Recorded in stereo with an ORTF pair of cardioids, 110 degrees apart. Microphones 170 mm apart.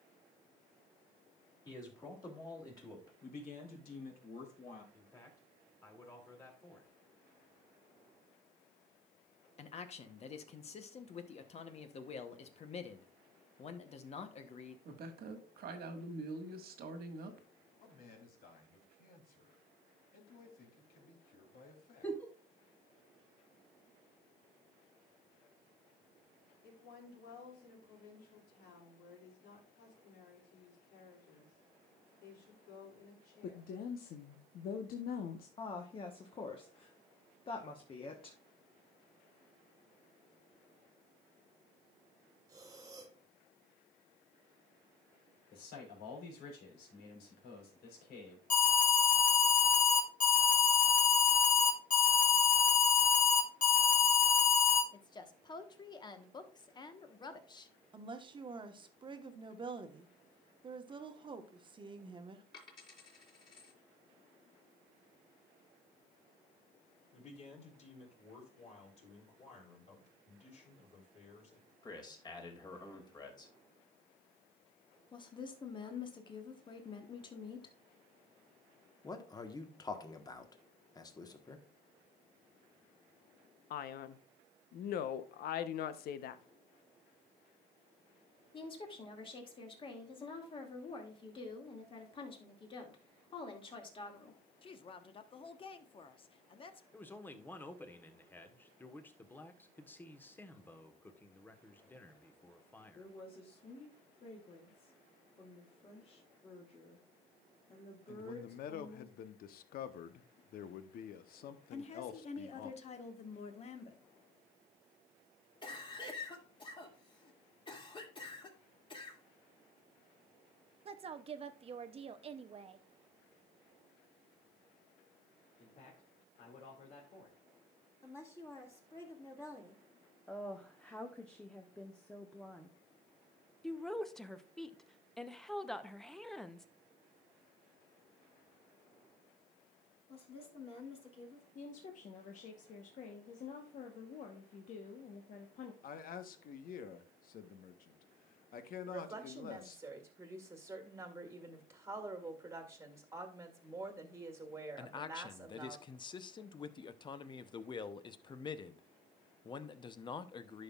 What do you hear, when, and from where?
1.6 s a man speaking: 20° left, 3 m
3.2 s a man speaking: 55° left, 3.5 m
4.9 s a man speaking: 20° left, 3 m
9.6 s a man speaking: 40° left, 0.9 m
14.8 s a woman speaking: 65° right, 1.6 m
17.8 s a man speaking: 60° left, 3 m
22.0 s a giggle: 10° left, 1.8 m
26.6 s a woman speaking: 70° left, 4.5 m
33.4 s a woman speaking: 60° left, 0.9 m
35.6 s a woman speaking: 30° left, 1.1 m
42.5 s breathing: 20° right, 1.5 m
45.5 s a man speaking: 70° left, 3.5 m
48.5 s an alarm: 55° left, 2.5 m
54.9 s a woman speaking: 25° left, 1.2 m
57.9 s a woman speaking: 30° right, 1.2 m
62.5 s a dropped coin: 30° left, 4 m
67.1 s a man speaking: 40° left, 4 m
71.8 s a man speaking: 25° left, 2.5 m
75.1 s a woman speaking: 30° left, 1.1 m
79.0 s a man speaking: 25° left, 1.2 m
83.7 s a man speaking: 70° left, 0.7 m
88.5 s a woman speaking: 30° left, 2 m
94.6 s a woman speaking: 30° left, 1.0 m
96.9 s a man speaking: 10° left, 1.1 m
102.9 s a woman speaking: 35° left, 2.5 m
108.1 s a man speaking: 65° left, 0.8 m
111.7 s a woman speaking: 40° left, 1.3 m
115.6 s a cough: 30° left, 2.5 m
120.8 s a woman speaking: 35° right, 0.6 m
125.6 s a man speaking: 50° left, 2 m
128.0 s a woman speaking: 15° left, 2.5 m
130.3 s a woman speaking: 5° left, 0.8 m
133.6 s a woman speaking: 5° left, 0.7 m
140.1 s a woman speaking: 35° left, 3 m
141.6 s a woman speaking: 50° left, 1.1 m
145.8 s a man speaking: 60° left, 1.1 m
148.9 s a woman speaking: 15° right, 1.7 m
154.8 s a man speaking: 30° left, 0.7 m